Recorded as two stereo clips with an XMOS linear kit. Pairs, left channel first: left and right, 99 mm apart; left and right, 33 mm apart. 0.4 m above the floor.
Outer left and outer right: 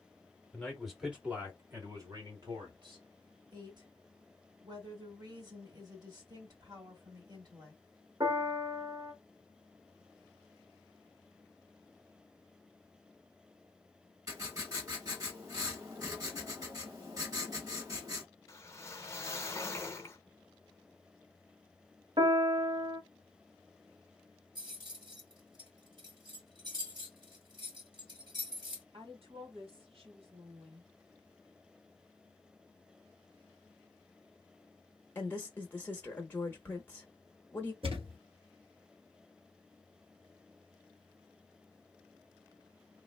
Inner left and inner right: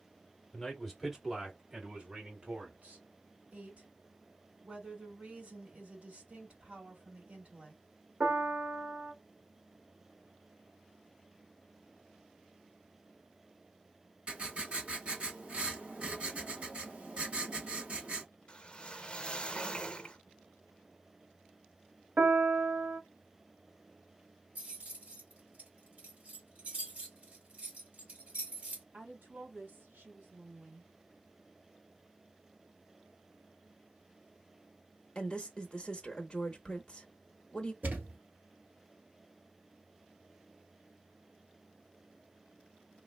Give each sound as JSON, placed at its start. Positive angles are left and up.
{"t": 0.5, "sound": "a man speaking", "side_deg": 15, "distance_m": 1.4}
{"t": 3.5, "sound": "a woman speaking", "side_deg": -45, "distance_m": 2.5}
{"t": 8.2, "sound": "a piano", "side_deg": -35, "distance_m": 1.1}
{"t": 14.3, "sound": "writing", "side_deg": -40, "distance_m": 1.9}
{"t": 18.5, "sound": "a whoosh", "side_deg": 30, "distance_m": 0.5}
{"t": 22.2, "sound": "a piano", "side_deg": -60, "distance_m": 0.9}
{"t": 24.6, "sound": "keys jangling", "side_deg": -45, "distance_m": 2.0}
{"t": 28.9, "sound": "a woman speaking", "side_deg": -65, "distance_m": 2.0}
{"t": 35.1, "sound": "a woman speaking", "side_deg": 20, "distance_m": 0.8}
{"t": 37.8, "sound": "a thud", "side_deg": -65, "distance_m": 1.8}